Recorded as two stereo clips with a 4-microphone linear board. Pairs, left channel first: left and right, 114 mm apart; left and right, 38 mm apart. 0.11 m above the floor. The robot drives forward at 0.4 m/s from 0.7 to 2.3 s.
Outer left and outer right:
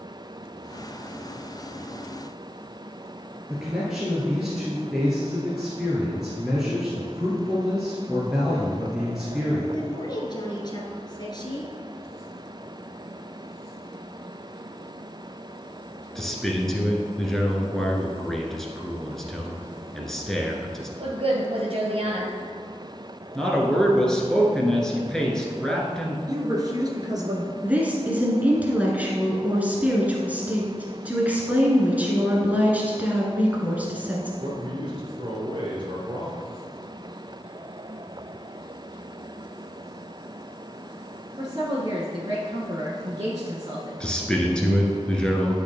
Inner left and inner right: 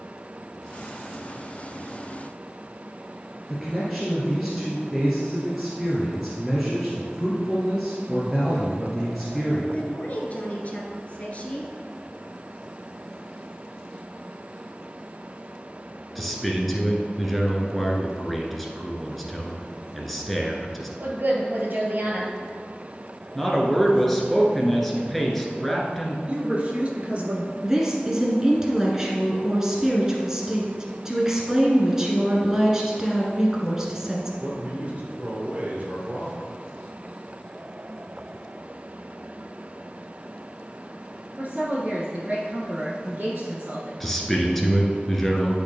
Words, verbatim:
The connection of these two phases of experience measures the fruitfulness or value of the experience. What are you doing, Chuck? Sexy? To spit into it, the general inquired with grave disapproval in his tone, and a stare to... What good was it, Josiana? Not a word was spoken as he paced, wrapped in... You refuse because of... This is an intellectual or spiritual state, to explain which you are obliged to have recourse to sense. What we used to throw away is our problem. For several years, the great conqueror engaged himself in... To spit into it, the general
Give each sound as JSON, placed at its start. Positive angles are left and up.
{"t": 3.5, "sound": "a man speaking", "side_deg": -5, "distance_m": 2.0}
{"t": 9.7, "sound": "a woman speaking", "side_deg": 40, "distance_m": 1.3}
{"t": 16.1, "sound": "a man speaking", "side_deg": 5, "distance_m": 1.2}
{"t": 21.0, "sound": "a woman speaking", "side_deg": -60, "distance_m": 2.0}
{"t": 23.4, "sound": "a man speaking", "side_deg": 5, "distance_m": 1.3}
{"t": 26.3, "sound": "a woman speaking", "side_deg": -35, "distance_m": 1.6}
{"t": 27.6, "sound": "a woman speaking", "side_deg": -15, "distance_m": 1.3}
{"t": 34.4, "sound": "a man speaking", "side_deg": -40, "distance_m": 2.5}
{"t": 41.4, "sound": "a woman speaking", "side_deg": -40, "distance_m": 1.3}
{"t": 44.0, "sound": "a man speaking", "side_deg": 10, "distance_m": 1.2}